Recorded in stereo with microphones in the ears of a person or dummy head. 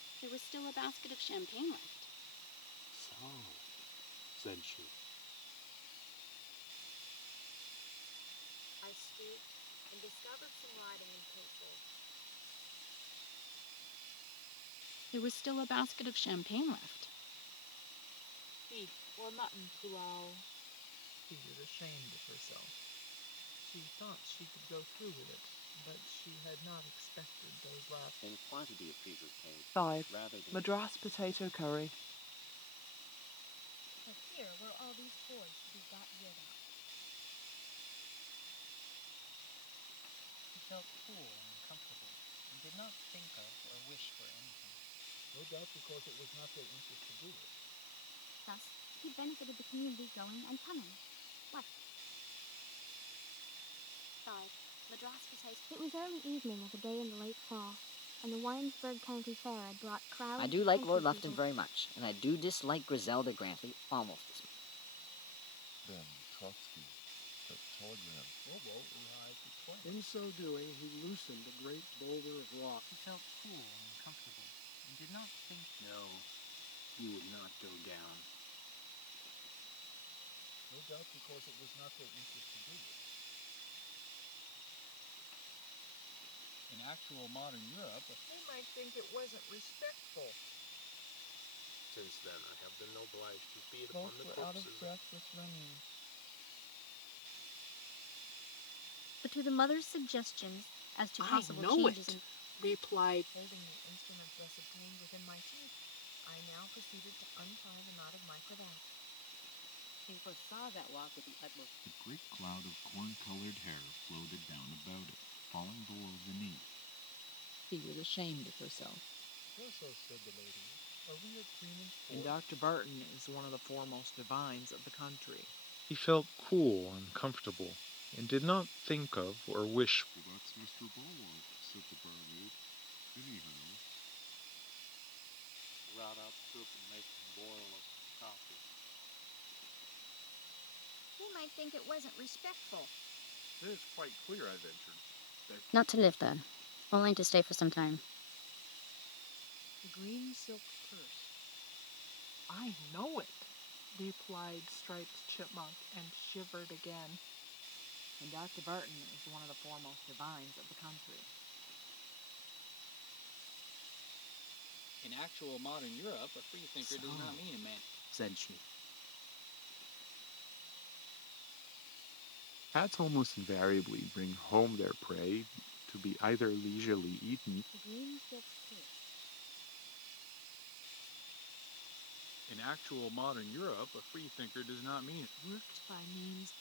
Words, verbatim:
There was still a basket of champagne left. So, said she. I stooped and discovered some writing in pencil. There was still a basket of champagne left. Beef or mutton pulao. She was ashamed of herself. She thought she could go through with it, but she had not expected those last. In quantity of Peter cake. Five. Rather than Madras potato curry. But here were all these toys to be got rid of. She felt cool and comfortable, and did not think of or wish for anything. No doubt because it was not their interest to do it. Thus, he benefited the community going and coming. What? Five. Madras potato. It was early evening of a day in the late fall, and the Winesburg County Fair had brought crowds. I do like Lord Lufton very much, and I do dislike Griselda Grantley almost as much. Then Trotsky stepped toward him. Oh, well, we eyed between. In so doing, he loosened a great boulder of rock. He felt cool and comfortable, and did not think. No, he would not go down. No doubt because it was not their interest to do it. In actual modern Europe, they might think it wasn't respectful. Since then, I have been obliged to feed upon the corpses. Both were out of breath with running. But to the mother's suggestions as to possible I know changes it. in... replied, holding the instrument thus obtained within my teeth, I now proceeded to untie the knot of my cravat. He foresaw that walk with the utmost... A great cloud of corn-colored hair floated down about it, falling below the knee. She was ashamed of herself. So said the lady. Are we at Freeman's Fort? And Doctor Barton is one of the foremost divines of the country. He felt cool and comfortable, and did not think of or wish. Well, that's Mister Bulwark, said the barmaid. Anyhow. Right up, cook and make them boil us some coffee. They might think it wasn't respectful. It is quite clear, I ventured. They're... Not to live, then. Only to stay for some time. The green silk purse. I know it, replied Striped Chipmunk, and shivered again. And Doctor Barton is one of the foremost divines of the country. In actual modern Europe, a freethinker so, does not mean a man, said she. Cats almost invariably bring home their prey to be either leisurely eaten. In actual modern Europe, a freethinker does not mean it. Worked by means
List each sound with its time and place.
0.2 s a woman speaking: 75° left (ahead or behind)
2.9 s a man speaking: 20° left (ahead or behind)
8.8 s a woman speaking: 90° left
15.1 s a woman speaking: 80° left
18.7 s a woman speaking: 50° left (ahead or behind)
21.3 s a woman speaking: 50° left (ahead or behind)
28.2 s a man speaking: 25° left (ahead or behind)
29.8 s a woman speaking: centre (ahead or behind)
34.1 s a woman speaking: 35° left (ahead or behind)
40.5 s a man speaking: 55° left (ahead or behind)
45.3 s a man speaking: 35° left (ahead or behind)
48.5 s a woman speaking: 65° left (ahead or behind)
54.3 s a woman speaking: 65° left (ahead or behind)
55.7 s a woman speaking: 10° right (ahead or behind)
60.4 s a man speaking: 20° left (ahead or behind)
65.8 s a man speaking: 40° left (ahead or behind)
68.5 s a man speaking: 50° left (ahead or behind)
69.8 s a man speaking: 85° left
72.9 s a man speaking: 85° left
75.8 s a man speaking: 85° left
80.7 s a man speaking: 40° left (ahead or behind)
86.7 s a man speaking: 40° left (ahead or behind)
88.3 s a woman speaking: 45° left (ahead or behind)
91.9 s a man speaking: 85° left
93.9 s a woman speaking: 45° left (ahead or behind)
99.2 s a woman speaking: 65° left (ahead or behind)
101.2 s a woman speaking: 80° left
103.3 s a woman speaking: 60° left (ahead or behind)
110.1 s a man speaking: 35° left (ahead or behind)
111.8 s a man speaking: 50° left (ahead or behind)
117.7 s a woman speaking: 40° left (ahead or behind)
119.6 s a man speaking: 60° left (ahead or behind)
122.1 s a woman speaking: 40° left (ahead or behind)
125.9 s a man speaking: 15° left (ahead or behind)
130.2 s a man speaking: 65° left (ahead or behind)
135.9 s a man speaking: 45° left (ahead or behind)
141.2 s a woman speaking: 80° left
143.6 s a man speaking: 65° left (ahead or behind)
145.7 s a woman speaking: 65° left (ahead or behind)
149.8 s a woman speaking: 85° left
152.5 s a woman speaking: 5° left (ahead or behind)
158.2 s a woman speaking: 20° right (ahead or behind)
165.0 s a man speaking: 45° left (ahead or behind)
166.8 s a man speaking: 60° left (ahead or behind)
172.7 s a man speaking: 55° left (ahead or behind)
177.7 s a woman speaking: 30° left (ahead or behind)
182.5 s a man speaking: 65° left (ahead or behind)
185.4 s a woman speaking: 65° left (ahead or behind)